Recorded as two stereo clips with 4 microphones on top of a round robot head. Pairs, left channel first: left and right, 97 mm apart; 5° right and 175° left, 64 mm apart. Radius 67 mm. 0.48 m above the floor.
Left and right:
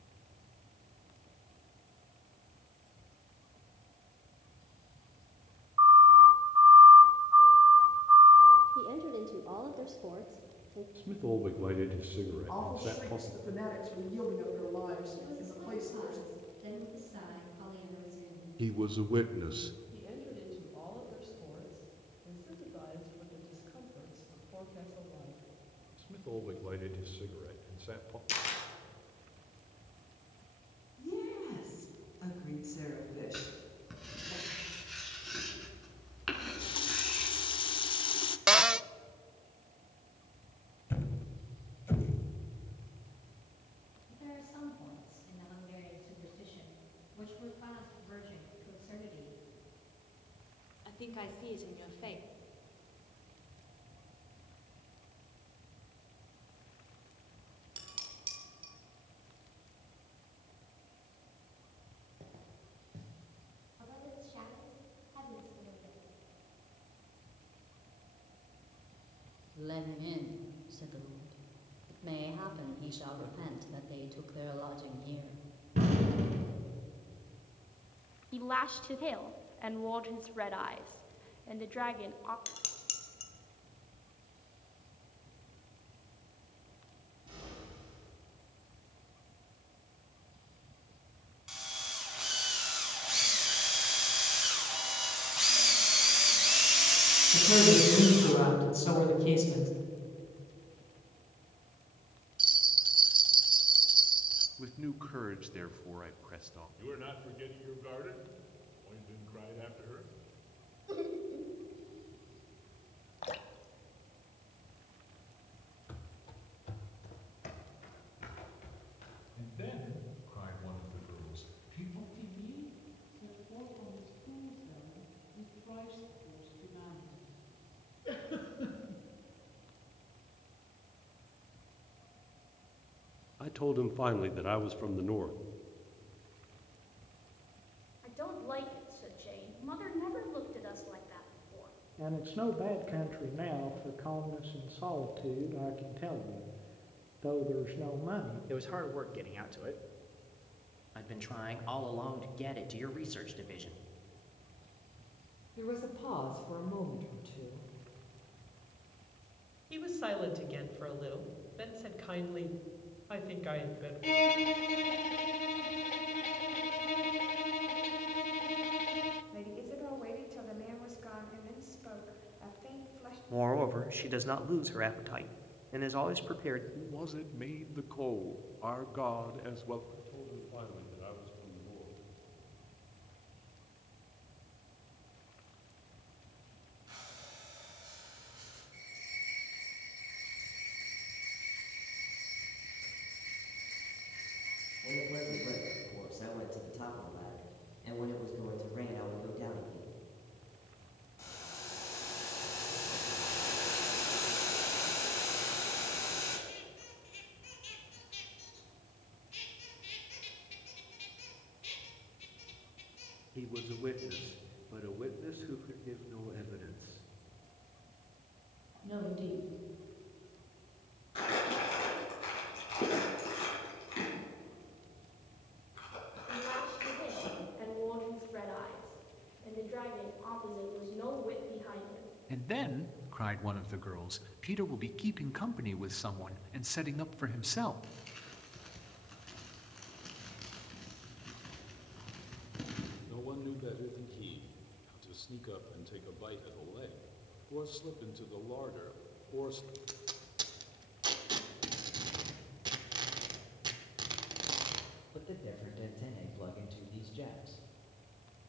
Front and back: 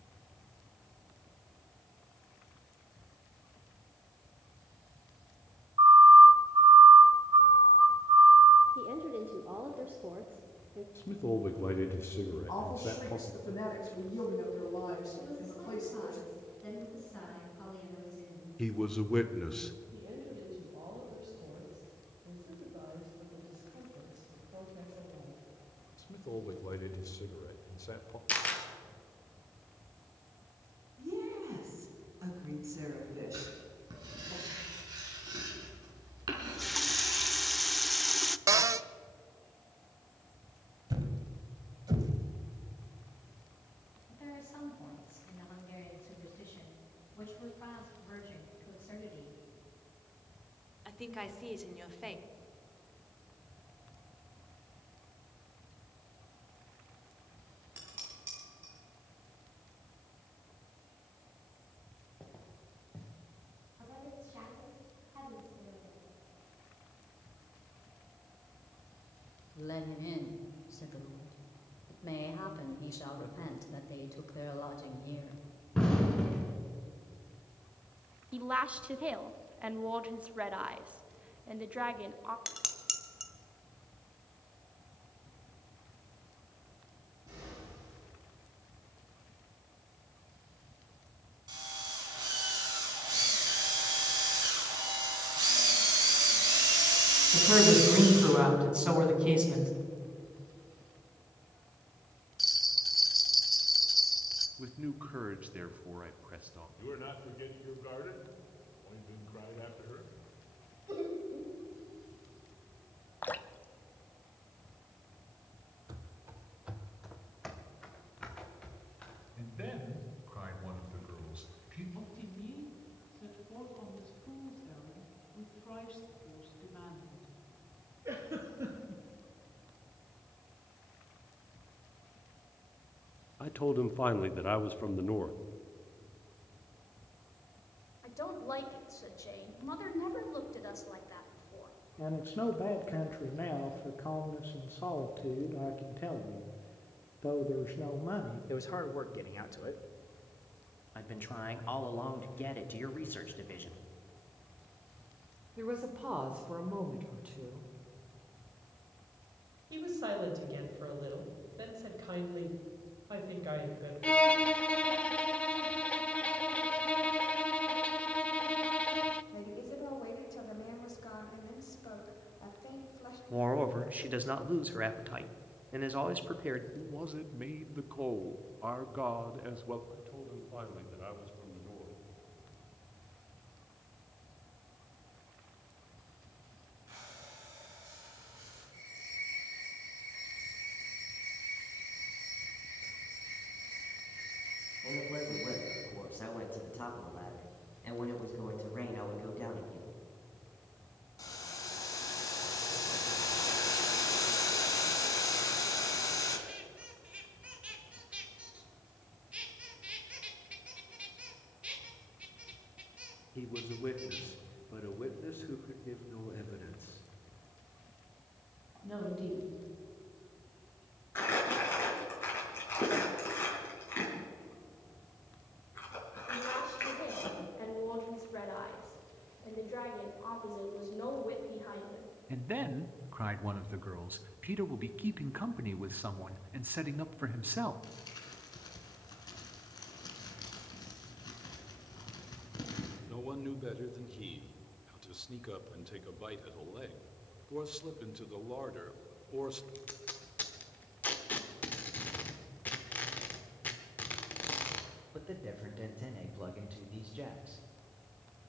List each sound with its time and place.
5.8 s a siren: 140° right, 4.5 m; by 8.7 s 165° right, 4.5 m
8.8 s a woman speaking: 130° right, 1.1 m
10.9 s a man speaking: 25° right, 1.1 m
12.3 s a woman speaking: 10° left, 3.5 m
15.2 s a woman speaking: 85° right, 7 m
18.6 s a man speaking: 85° right, 1.0 m
19.9 s a woman speaking: 175° right, 2.5 m
26.0 s a man speaking: 15° right, 1.3 m
28.3 s a camera shutter: 60° left, 2.5 m
31.0 s a woman speaking: 145° left, 5.5 m
33.3 s writing: straight behind, 5 m
36.3 s a running tap: 85° left, 0.8 m
38.5 s a cupboard door: 170° right, 0.5 m
40.9 s a thud: 160° left, 1.3 m
44.1 s a woman speaking: 50° left, 4.5 m
50.9 s a woman speaking: 90° left, 1.6 m
57.8 s dishes clattering: 120° right, 3 m
62.2 s footsteps: 85° right, 3 m
63.8 s a woman speaking: 125° right, 5.5 m
69.5 s a woman speaking: 45° right, 2.0 m
75.8 s an explosion: 85° right, 2 m
78.3 s a woman speaking: 145° left, 1.1 m
82.5 s dishes clattering: 95° left, 2 m
87.3 s an explosion: 125° right, 4.5 m
91.5 s a drill: 175° right, 4.5 m
97.3 s a man speaking: 105° left, 5 m
102.4 s a bell: 95° right, 0.8 m
104.6 s a man speaking: 150° right, 1.0 m
106.8 s a man speaking: 10° right, 2.0 m
110.9 s laughter: 140° right, 2.5 m
113.2 s dripping: 60° left, 0.7 m
115.9 s running footsteps: 165° left, 1.0 m; by 119.2 s 70° left, 4.5 m
119.4 s a man speaking: 105° left, 2.5 m
122.0 s a woman speaking: 65° left, 6 m
128.1 s a giggle: 130° left, 2.5 m
133.4 s a man speaking: 15° left, 0.8 m
138.0 s a woman speaking: 20° left, 2 m
142.0 s a man speaking: 30° right, 1.1 m
148.5 s a man speaking: 10° right, 1.2 m
150.9 s a man speaking: 10° left, 1.6 m
155.6 s a woman speaking: 110° left, 1.5 m
159.7 s a woman speaking: 170° right, 3 m
164.0 s a violin: 65° left, 0.6 m
169.3 s a woman speaking: 5° right, 2.5 m
173.3 s a man speaking: 135° right, 1.0 m
176.8 s a man speaking: 160° left, 0.9 m
179.9 s a man speaking: 110° left, 2.5 m
186.9 s breathing: 135° right, 6.5 m
188.7 s a bell: 145° right, 6.5 m
194.8 s a man speaking: 55° left, 5 m
201.2 s boiling: 25° left, 2.5 m
206.5 s a squeak: 105° left, 3 m
213.3 s a man speaking: 30° right, 1.6 m
218.8 s a woman speaking: 95° right, 5 m
221.2 s crumpling: 50° left, 6 m
226.3 s a woman speaking: 20° left, 2.5 m
232.3 s a man speaking: straight behind, 0.8 m
237.8 s crumpling: 5° left, 2.5 m
243.1 s a man speaking: 100° left, 1.3 m
249.8 s tape being pulled: 65° right, 1.2 m
255.1 s a man speaking: 110° left, 1.4 m